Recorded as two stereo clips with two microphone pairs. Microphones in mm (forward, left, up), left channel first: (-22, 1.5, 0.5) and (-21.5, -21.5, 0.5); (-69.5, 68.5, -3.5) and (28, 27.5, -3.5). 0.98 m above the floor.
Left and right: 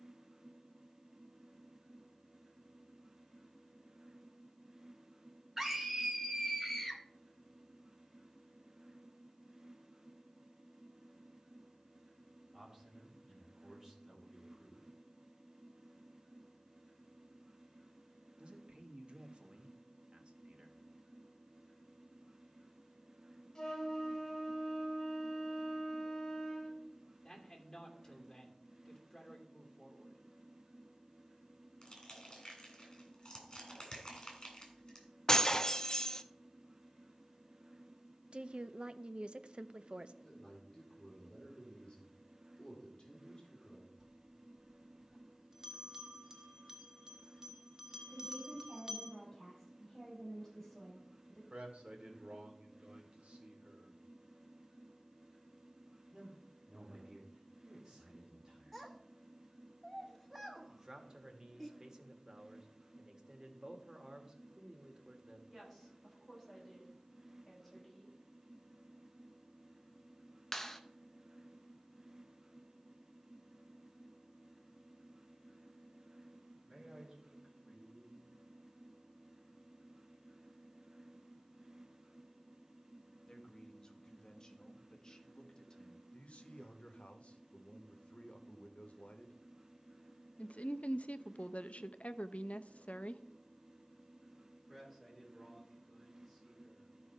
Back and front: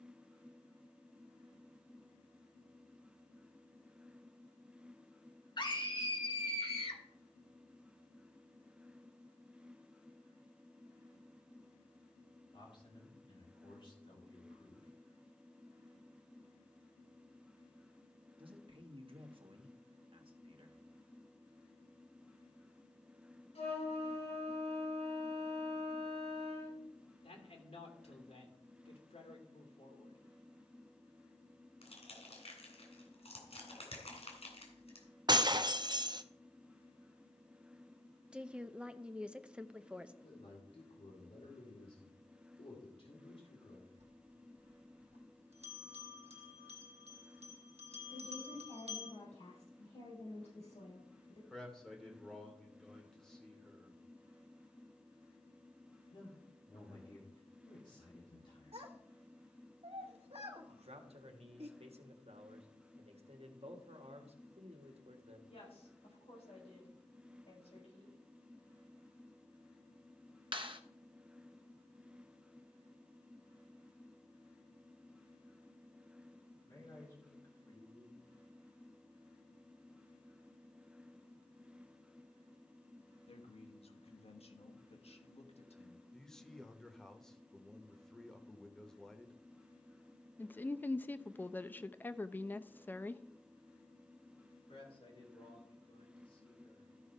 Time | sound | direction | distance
5.6 | a scream | 165° right | 1.7 m
12.5 | a man speaking | 165° right | 5 m
18.4 | a man speaking | 55° right | 1.3 m
23.6 | a flute | 145° left | 3 m
27.2 | a man speaking | 155° left | 3 m
31.8 | crushing | 140° left | 3 m
35.3 | breaking glass | 25° left | 0.5 m
38.3 | a woman speaking | 105° right | 0.5 m
40.2 | a man speaking | 150° left | 2.5 m
44.0 | a bell | 30° right | 1.4 m
48.1 | a woman speaking | 155° left | 6.5 m
51.5 | a man speaking | 120° right | 2.5 m
56.1 | a man speaking | 165° right | 1.9 m
58.7 | a child speaking | straight ahead | 1.1 m
60.7 | a man speaking | 35° right | 1.4 m
65.5 | a woman speaking | 175° left | 4.5 m
70.5 | a clap | 10° left | 0.8 m
76.6 | a man speaking | 150° right | 3 m
83.3 | a man speaking | 145° left | 1.2 m
86.1 | a man speaking | 75° left | 1.0 m
90.4 | a woman speaking | 90° left | 0.6 m
94.7 | a man speaking | 175° right | 3.5 m